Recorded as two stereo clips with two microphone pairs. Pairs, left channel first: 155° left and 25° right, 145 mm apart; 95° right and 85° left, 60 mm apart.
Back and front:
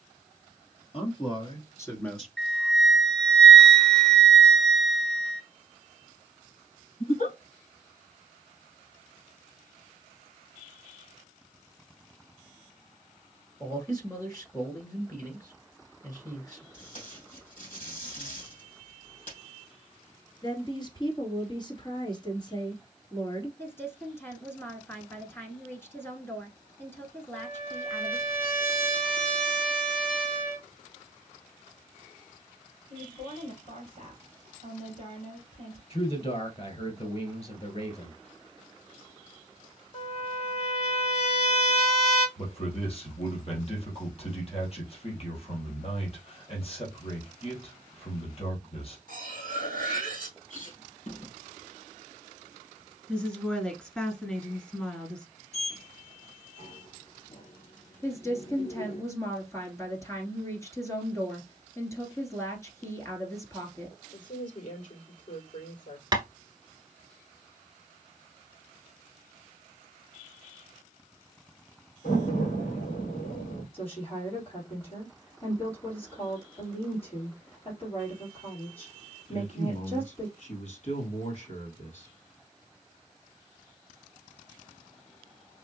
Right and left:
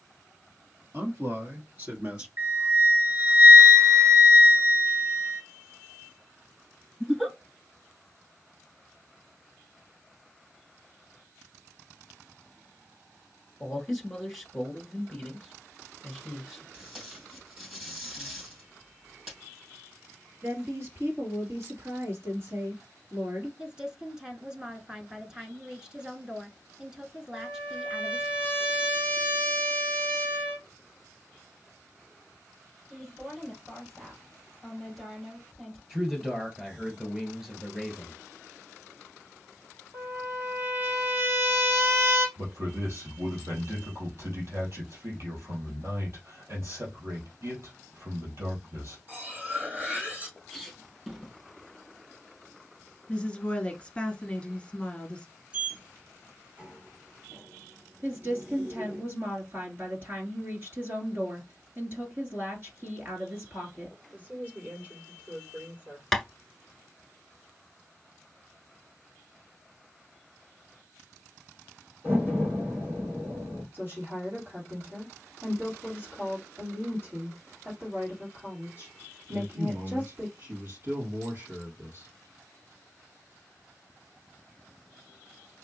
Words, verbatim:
"I'm Fly," said Master. All his mother's scoldings and beatings, and she was... Then these people will be surprised and say, "Lord." His discontent was modified by the time he reached his own door and took his latch key out of his... He was born in the far south, on the Darno plain. Through the dark I heard the wings of the raven. But for this, it would have been difficult to detach its figure from the night and separate it from the darkness. Missus Roylake's fascinating smile just... His discontent was modified by the time he reached his own door and took his latch key out of his pocket. As soon as we entered, he threw a grain sack. So she hired a carpenter and built what is called a lean-to at the right of her cottage, making it just big. She was still more sure of this.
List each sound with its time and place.
0.9 s a man speaking: 115° left, 2 m; by 2.3 s 70° left, 1.2 m
2.4 s a flute: 75° left, 0.9 m
7.0 s a giggle: 165° left, 2.5 m
13.6 s a man speaking: 165° left, 1.4 m
16.7 s tape being pulled: 165° left, 2.5 m
20.4 s a woman speaking: 105° left, 2 m
23.6 s a woman speaking: 130° left, 1.1 m
27.3 s a trumpet: 150° left, 2.5 m
32.9 s a woman speaking: 170° left, 3.5 m
35.9 s a man speaking: 165° left, 1.7 m
39.9 s a trumpet: 125° left, 1.3 m
42.4 s a man speaking: 115° left, 2.5 m
49.1 s cutlery clinking: 140° left, 3 m
50.5 s a squeak: 170° left, 2.5 m
53.1 s a woman speaking: 135° right, 1.3 m
55.5 s a sliding door: 150° left, 0.9 m
58.0 s a woman speaking: 95° left, 1.9 m
64.1 s a woman speaking: 145° left, 3.5 m
66.1 s tapping: 20° right, 0.6 m
72.0 s a door slam: 135° left, 3 m
73.7 s a woman speaking: 125° left, 2.5 m
79.3 s a man speaking: 125° left, 3 m